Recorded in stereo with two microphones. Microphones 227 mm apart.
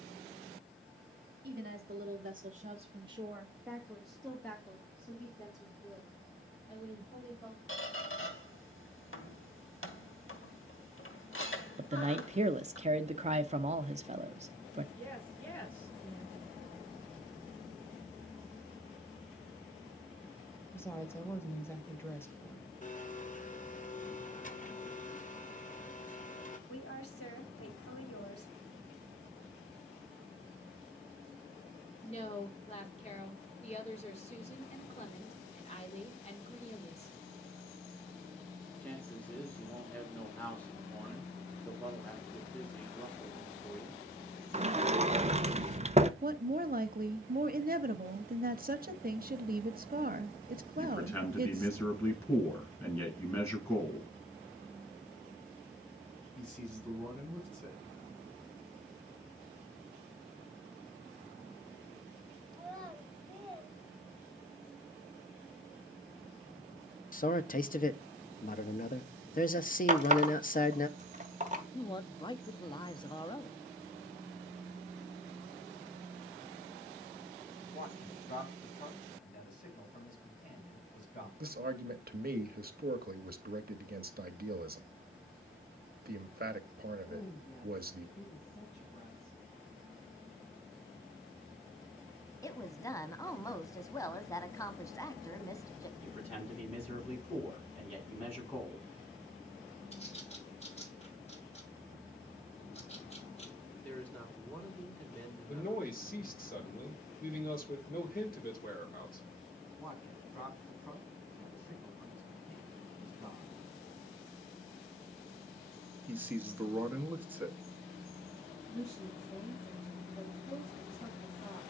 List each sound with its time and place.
1.4 s a woman speaking: 45° right (ahead or behind), 1.2 m; by 7.6 s 20° left (ahead or behind), 3 m
7.7 s a squeak: 60° left (ahead or behind), 1.6 m
11.8 s a man speaking: 30° right (ahead or behind), 0.6 m
14.9 s a woman speaking: 10° left (ahead or behind), 7.5 m
20.7 s a woman speaking: 10° left (ahead or behind), 1.2 m
22.8 s a blender: 35° left (ahead or behind), 0.9 m
26.7 s a woman speaking: 75° left (ahead or behind), 2.5 m
32.0 s a woman speaking: 25° left (ahead or behind), 2.5 m
38.8 s a man speaking: 5° left (ahead or behind), 1.5 m
44.5 s a sliding door: 30° right (ahead or behind), 0.6 m
46.2 s a woman speaking: 40° right (ahead or behind), 0.9 m
50.8 s a man speaking: 10° left (ahead or behind), 7 m
56.4 s a man speaking: 5° left (ahead or behind), 5 m
62.5 s a child speaking: 5° left (ahead or behind), 3 m
67.1 s a man speaking: 35° left (ahead or behind), 0.7 m
69.9 s a running tap: 30° right (ahead or behind), 1.2 m
71.7 s a man speaking: 20° left (ahead or behind), 0.5 m
77.7 s a man speaking: 35° left (ahead or behind), 5.5 m
81.4 s a man speaking: 40° right (ahead or behind), 0.9 m
87.1 s a woman speaking: 30° left (ahead or behind), 4 m
92.4 s a woman speaking: 15° left (ahead or behind), 0.9 m
96.0 s a man speaking: 25° left (ahead or behind), 7 m
99.9 s a bird: 30° left (ahead or behind), 3 m
103.7 s a man speaking: 5° left (ahead or behind), 1.9 m
105.5 s a man speaking: 40° left (ahead or behind), 3 m
109.8 s a man speaking: 10° left (ahead or behind), 5 m
116.1 s a man speaking: 10° right (ahead or behind), 1.1 m
118.7 s a woman speaking: 30° left (ahead or behind), 5 m